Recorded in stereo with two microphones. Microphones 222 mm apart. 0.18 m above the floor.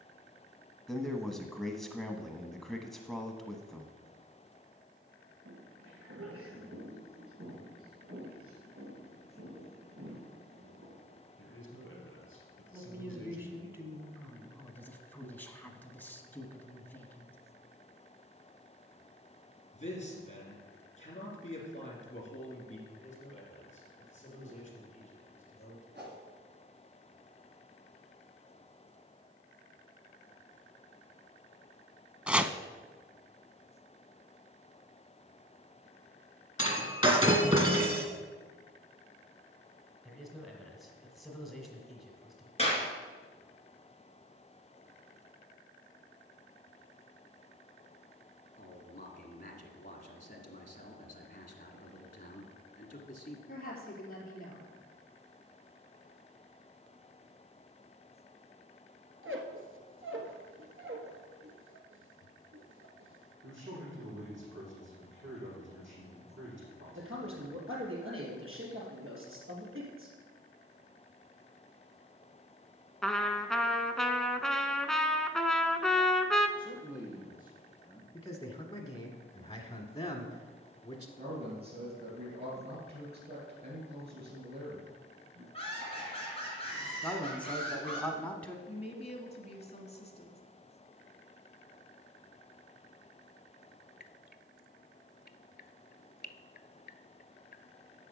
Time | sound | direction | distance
0.9 | a man speaking | centre (ahead or behind) | 1.0 m
5.5 | footsteps | 85° right | 2.5 m
11.4 | a man speaking | 60° left (ahead or behind) | 3 m
12.7 | a man speaking | 10° right (ahead or behind) | 1.5 m
14.2 | a woman speaking | 10° left (ahead or behind) | 1.1 m
19.7 | a man speaking | 30° left (ahead or behind) | 3 m
22.9 | a man speaking | 30° left (ahead or behind) | 4.5 m
25.9 | a whoosh | 50° right (ahead or behind) | 2 m
32.3 | chopping | 5° right (ahead or behind) | 0.5 m
36.6 | breaking glass | 25° right (ahead or behind) | 1.5 m
40.0 | a man speaking | centre (ahead or behind) | 1.5 m
42.6 | a clap | 30° left (ahead or behind) | 2.5 m
48.6 | a man speaking | 40° left (ahead or behind) | 2.0 m
53.5 | a woman speaking | 40° left (ahead or behind) | 4 m
59.2 | a squeak | 70° right (ahead or behind) | 1.5 m
63.4 | a man speaking | 65° right (ahead or behind) | 5.5 m
67.0 | a man speaking | 70° right (ahead or behind) | 3.5 m
73.0 | a trumpet | centre (ahead or behind) | 0.7 m
76.6 | a man speaking | 5° right (ahead or behind) | 4.5 m
78.1 | a man speaking | 20° left (ahead or behind) | 1.1 m
81.2 | a man speaking | 45° right (ahead or behind) | 3 m
85.5 | laughter | 25° left (ahead or behind) | 2.5 m
87.0 | a man speaking | 5° left (ahead or behind) | 1.0 m
88.7 | a woman speaking | 30° left (ahead or behind) | 2 m
94.0 | dripping | 45° left (ahead or behind) | 0.5 m